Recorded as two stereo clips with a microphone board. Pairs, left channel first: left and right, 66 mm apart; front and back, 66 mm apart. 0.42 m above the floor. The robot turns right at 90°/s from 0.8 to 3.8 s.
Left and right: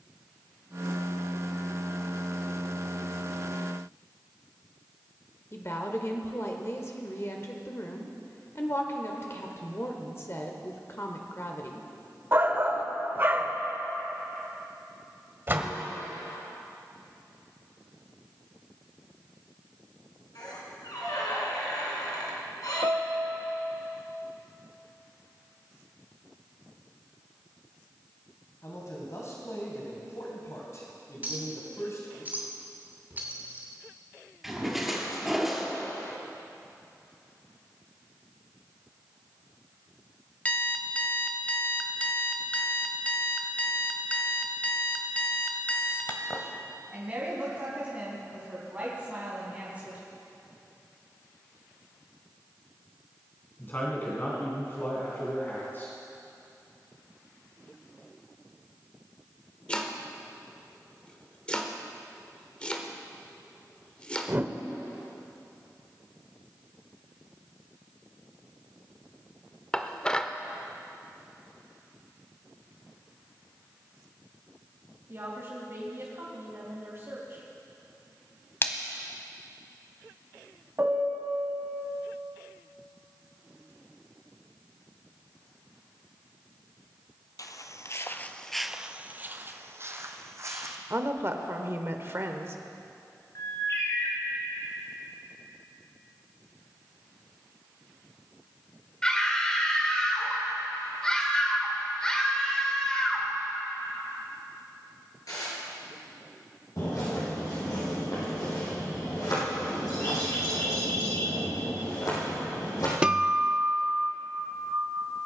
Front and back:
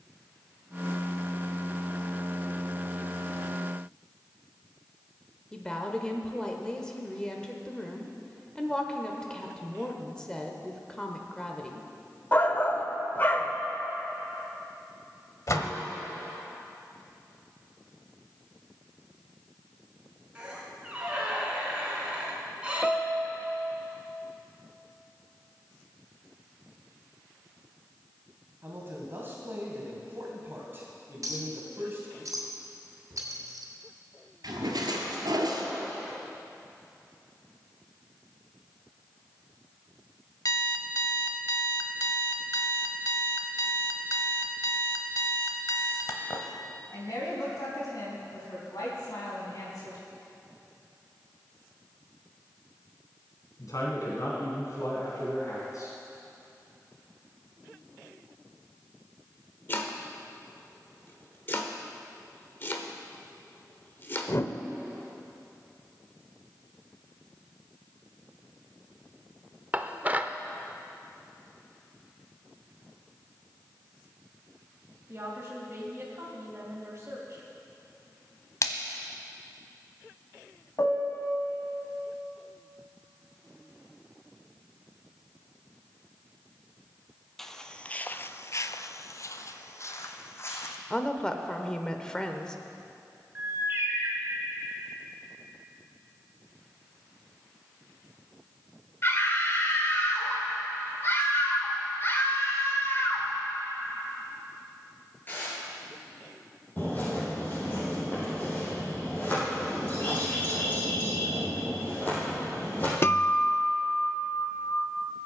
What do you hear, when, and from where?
5.5 s a woman speaking: 70° left, 1.1 m
12.3 s a shout: 50° right, 1.1 m
15.5 s a door slam: 35° right, 1.2 m
20.4 s a squeak: 110° left, 3 m
22.8 s a piano: 65° right, 1.2 m
28.6 s a man speaking: 130° left, 2.5 m
31.2 s a clink: 150° right, 2.5 m
34.4 s a splash: 175° right, 2 m
40.5 s an alarm clock: 20° left, 1.0 m
46.9 s a woman speaking: 20° right, 3.5 m
53.6 s a man speaking: 30° left, 3.5 m
59.7 s chopping: 25° left, 1.0 m
64.3 s a whoosh: 35° right, 0.8 m
69.7 s dishes clattering: 150° left, 0.6 m
75.1 s a woman speaking: 130° right, 2.5 m
78.6 s a splash: 35° left, 1.0 m
80.8 s a piano: 35° right, 1.6 m
87.4 s footsteps: 85° left, 0.7 m; by 90.8 s 50° right, 1.6 m
90.9 s a woman speaking: 75° right, 1.0 m
93.3 s a bird: 120° left, 3.5 m
99.0 s a scream: 20° left, 1.7 m
105.3 s dishes clattering: 60° left, 4.5 m
106.8 s a bird: 65° left, 6 m
113.0 s a guitar: 25° right, 0.6 m